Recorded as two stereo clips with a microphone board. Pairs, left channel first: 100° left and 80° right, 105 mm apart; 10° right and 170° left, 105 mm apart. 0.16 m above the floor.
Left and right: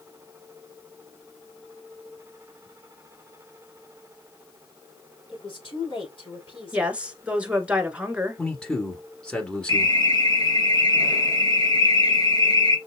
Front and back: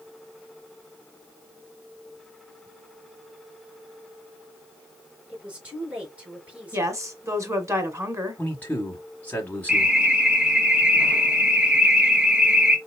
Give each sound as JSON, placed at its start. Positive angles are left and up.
{"t": 5.3, "sound": "a woman speaking", "azimuth_deg": 90, "distance_m": 3.5}
{"t": 6.7, "sound": "a woman speaking", "azimuth_deg": -150, "distance_m": 1.3}
{"t": 8.4, "sound": "a man speaking", "azimuth_deg": 40, "distance_m": 1.2}
{"t": 9.7, "sound": "an alarm", "azimuth_deg": 90, "distance_m": 1.3}